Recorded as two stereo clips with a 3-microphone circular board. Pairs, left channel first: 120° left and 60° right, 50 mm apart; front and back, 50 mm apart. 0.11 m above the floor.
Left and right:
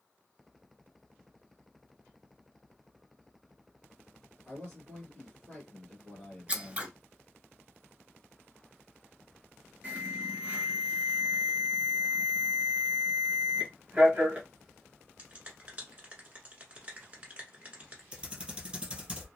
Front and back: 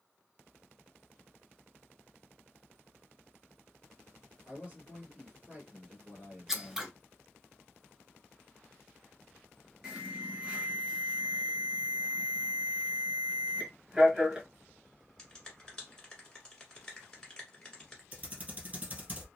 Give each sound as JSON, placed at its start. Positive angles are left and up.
{"t": 4.5, "sound": "a man speaking", "azimuth_deg": 180, "distance_m": 1.8}
{"t": 6.5, "sound": "scissors", "azimuth_deg": -105, "distance_m": 0.7}
{"t": 9.8, "sound": "an alarm", "azimuth_deg": -115, "distance_m": 1.5}
{"t": 15.2, "sound": "a finger snap", "azimuth_deg": -50, "distance_m": 1.2}
{"t": 18.1, "sound": "typing on a keyboard", "azimuth_deg": -130, "distance_m": 2.0}